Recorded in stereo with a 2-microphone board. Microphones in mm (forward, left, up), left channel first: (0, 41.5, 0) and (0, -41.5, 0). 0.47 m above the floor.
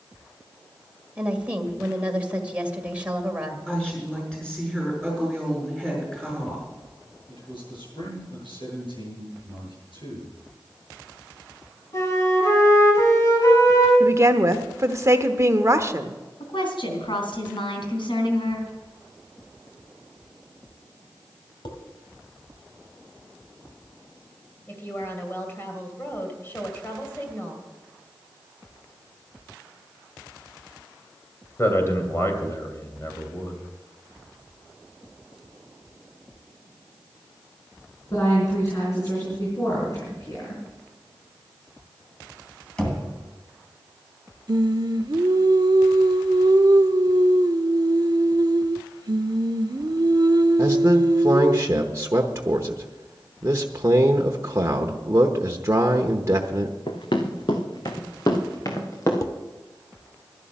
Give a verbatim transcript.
And I think when another such yesterday shall have arrived, I should like to see her ugly old head cut off. It was the spring of seventeen ninety-two. To begin with, for the sake of being Russian. A question crossed his mind concerning her. If you are on a well-traveled road, show a trouble signal. Said I didn't like Larry and never would. Lying three times as rich as before, returned Pierre. As the flying ship swept towards it, this plain of cloud looked as dry and definite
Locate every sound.
1.2 s a woman speaking: 15° right (ahead or behind), 1.8 m
3.7 s a woman speaking: 10° left (ahead or behind), 7 m
7.3 s a man speaking: 75° left (ahead or behind), 8.5 m
11.9 s a flute: 40° left (ahead or behind), 4.5 m
14.0 s a woman speaking: 35° right (ahead or behind), 1.0 m
16.4 s a woman speaking: 80° left, 3.5 m
21.6 s dishes clattering: 70° left (ahead or behind), 2.0 m
24.7 s a woman speaking: 25° left (ahead or behind), 3 m
31.6 s a man speaking: 35° left (ahead or behind), 2.5 m
38.1 s a woman speaking: 40° left (ahead or behind), 4.5 m
42.8 s knocking: 15° left (ahead or behind), 2.5 m
44.5 s singing: 50° right (ahead or behind), 0.5 m
50.6 s a man speaking: 35° right (ahead or behind), 0.9 m
56.9 s running footsteps: 75° left (ahead or behind), 1.9 m; by 59.1 s 35° left (ahead or behind), 3 m
59.2 s dishes clattering: 40° left (ahead or behind), 0.8 m